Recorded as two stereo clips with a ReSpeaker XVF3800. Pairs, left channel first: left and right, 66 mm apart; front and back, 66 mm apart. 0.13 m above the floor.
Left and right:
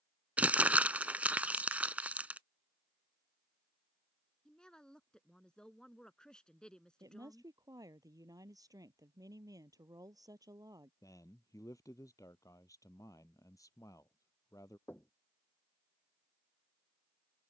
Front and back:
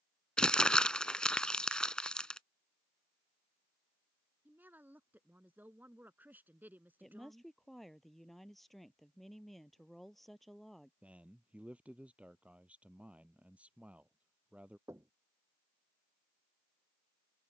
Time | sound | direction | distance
0.4 | crumpling | 60° right | ?
4.5 | a woman speaking | 155° left | ?
7.0 | a woman speaking | 85° right | ?
11.0 | a man speaking | 115° left | ?
14.9 | knocking | 145° left | ?